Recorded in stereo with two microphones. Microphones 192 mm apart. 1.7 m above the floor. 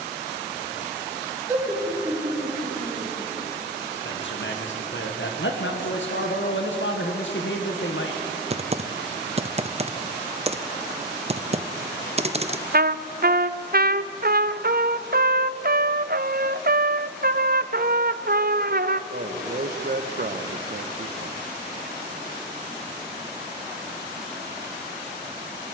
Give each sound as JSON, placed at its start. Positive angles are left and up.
{"t": 1.5, "sound": "laughter", "side_deg": -10, "distance_m": 7.0}
{"t": 4.0, "sound": "a man speaking", "side_deg": 75, "distance_m": 1.7}
{"t": 8.5, "sound": "typing on a keyboard", "side_deg": -35, "distance_m": 0.7}
{"t": 12.7, "sound": "a trumpet", "side_deg": -55, "distance_m": 0.6}
{"t": 19.1, "sound": "a man speaking", "side_deg": -50, "distance_m": 1.1}